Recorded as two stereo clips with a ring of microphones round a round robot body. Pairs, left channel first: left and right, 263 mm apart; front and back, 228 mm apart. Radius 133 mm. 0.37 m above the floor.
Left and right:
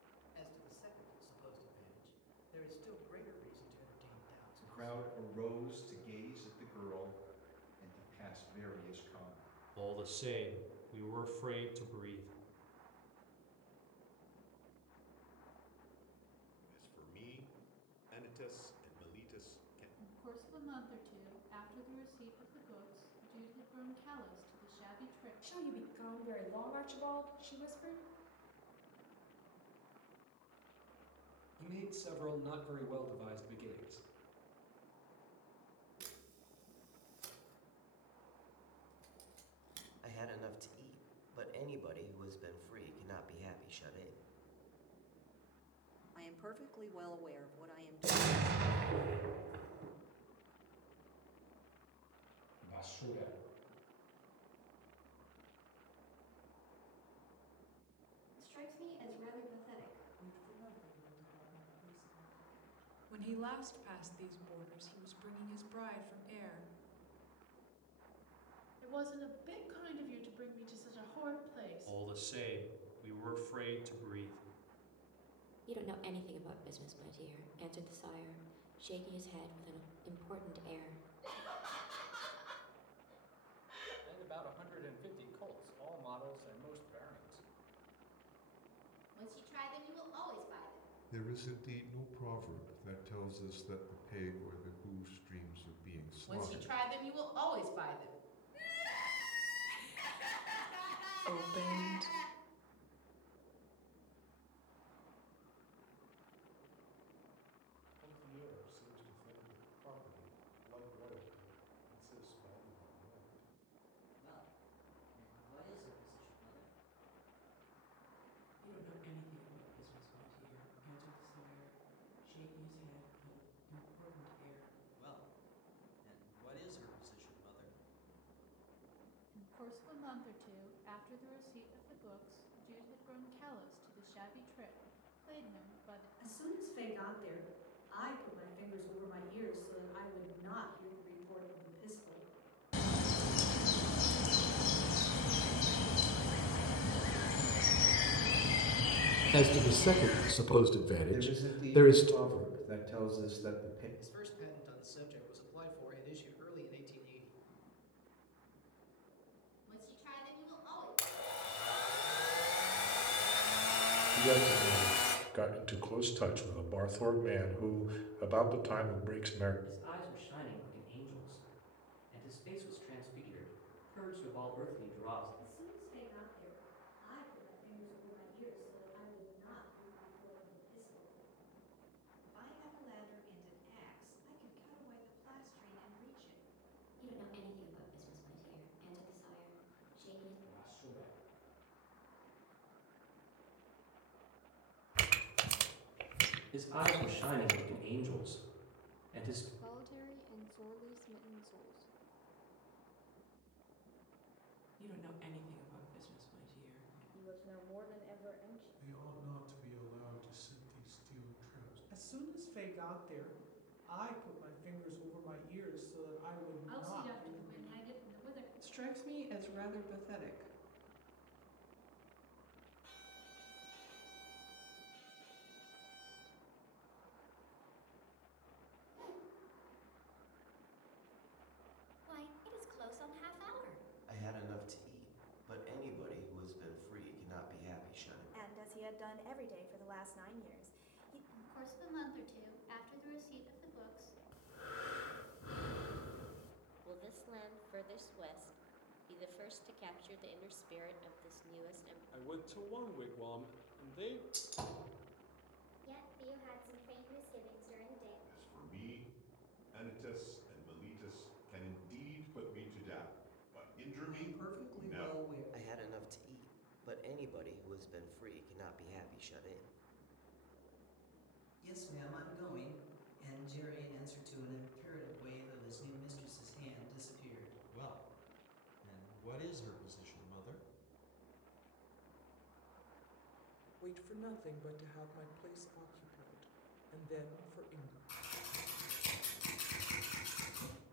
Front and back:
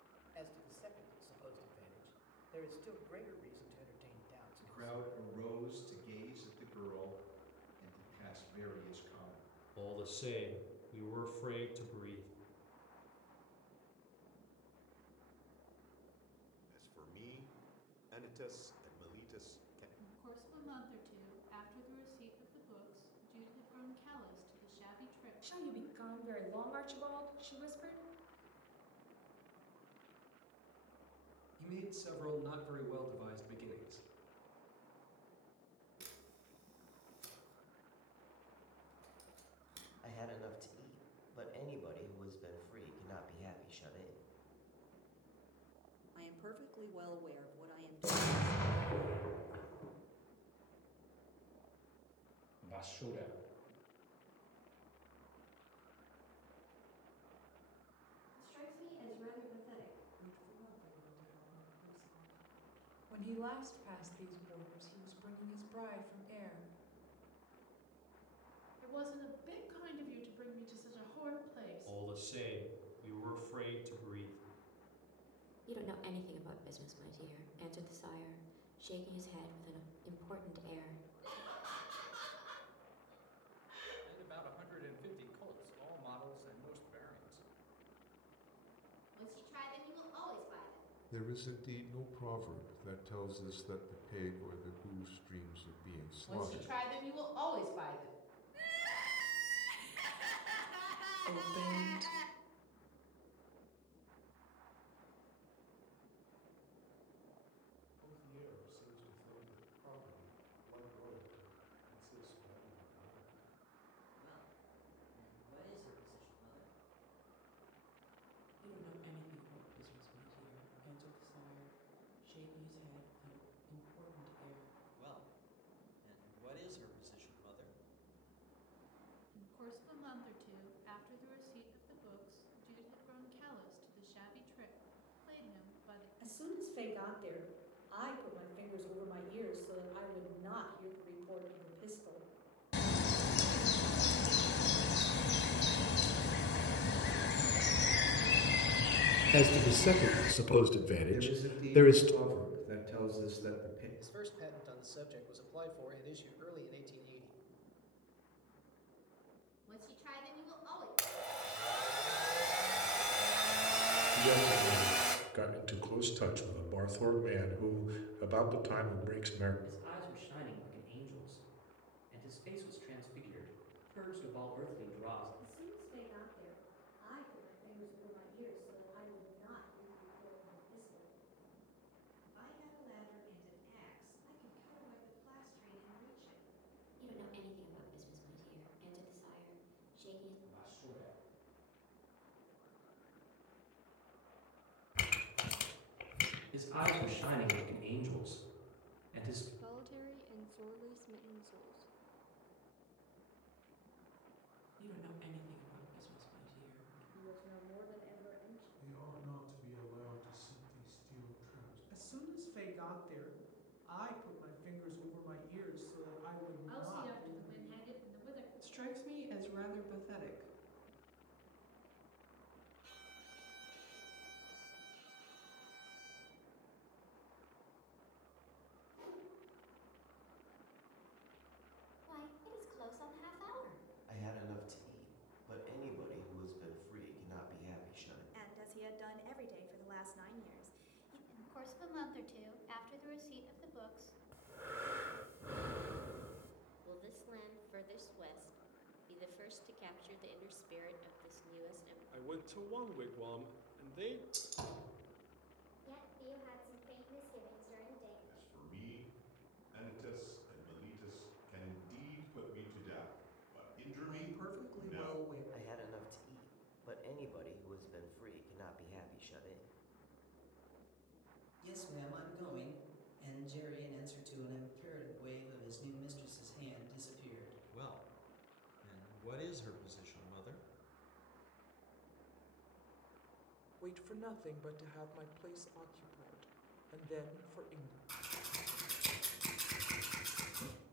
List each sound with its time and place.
0.3 s a man speaking: 100° left, 2.5 m
4.6 s a man speaking: 175° left, 6 m
9.8 s a man speaking: 45° right, 1.2 m
16.7 s a man speaking: 115° left, 1.1 m
20.0 s a woman speaking: 165° right, 3 m
25.4 s a woman speaking: 145° left, 2.5 m
31.6 s a man speaking: 155° right, 2.5 m
36.0 s a camera shutter: 130° right, 2.5 m
40.0 s a man speaking: 85° right, 1.4 m
46.1 s a woman speaking: straight behind, 1.0 m
48.0 s an explosion: 70° right, 1.6 m
52.6 s a man speaking: 90° left, 6 m
58.4 s a woman speaking: 100° right, 3.5 m
60.2 s a woman speaking: 170° right, 5 m
63.1 s a woman speaking: 105° right, 1.5 m
68.8 s a woman speaking: 130° right, 2.5 m
71.9 s a man speaking: 120° right, 1.9 m
75.7 s a woman speaking: 125° right, 1.4 m
81.2 s laughter: straight behind, 2.5 m
84.0 s a man speaking: 160° right, 1.6 m
89.2 s a woman speaking: 145° right, 5.5 m
91.1 s a man speaking: 55° left, 1.1 m
96.3 s a woman speaking: 95° right, 2.5 m
98.5 s crying: 145° left, 1.5 m
101.2 s a woman speaking: 175° right, 1.0 m
108.0 s a man speaking: 150° right, 1.8 m
114.2 s a man speaking: 150° left, 3.5 m
118.6 s a woman speaking: 110° left, 6 m
125.0 s a man speaking: 125° left, 1.5 m
129.3 s a woman speaking: 170° right, 1.4 m
136.2 s a woman speaking: 120° left, 1.9 m
142.7 s a bird: 45° left, 0.7 m
149.3 s a man speaking: 30° left, 1.0 m
151.1 s a man speaking: 155° right, 1.6 m
154.0 s a man speaking: 110° left, 1.7 m
159.7 s a woman speaking: 95° left, 5.5 m
161.0 s a blender: 95° left, 2.5 m
164.2 s a man speaking: 175° right, 1.6 m
169.6 s a man speaking: 130° left, 6 m
175.4 s a woman speaking: 110° left, 6 m
182.2 s a woman speaking: 125° right, 3.5 m
187.0 s a woman speaking: 120° left, 4.5 m
190.4 s a man speaking: 145° left, 3.5 m
194.9 s a pop: 60° right, 0.8 m
196.5 s a man speaking: 165° right, 6 m
199.6 s a woman speaking: 145° left, 0.8 m
204.8 s a woman speaking: straight behind, 3 m
207.1 s a woman speaking: 175° right, 1.2 m
208.8 s a man speaking: 105° right, 4.5 m
211.9 s a woman speaking: 145° right, 1.7 m
216.7 s a woman speaking: 135° right, 4 m
218.6 s a woman speaking: 140° right, 2.5 m
222.8 s a violin: 175° left, 4 m
228.9 s a whoosh: 165° right, 5 m
232.1 s a woman speaking: 70° right, 1.3 m
234.1 s a man speaking: 125° right, 2.5 m
238.3 s a woman speaking: 170° right, 1.2 m
241.3 s a woman speaking: 85° left, 1.9 m
244.3 s breathing: 100° left, 1.0 m
246.8 s a woman speaking: 140° right, 0.9 m
252.1 s a man speaking: 145° left, 1.0 m
254.3 s a gunshot: 175° right, 2 m
255.8 s a woman speaking: 110° right, 1.7 m
258.2 s a man speaking: 170° right, 2.5 m
264.1 s a woman speaking: 105° left, 3.5 m
265.5 s a man speaking: 80° right, 0.9 m
271.6 s a man speaking: 115° left, 5 m
277.7 s a man speaking: 50° left, 1.0 m
283.8 s a woman speaking: 95° left, 1.0 m
288.1 s scissors: 90° left, 4 m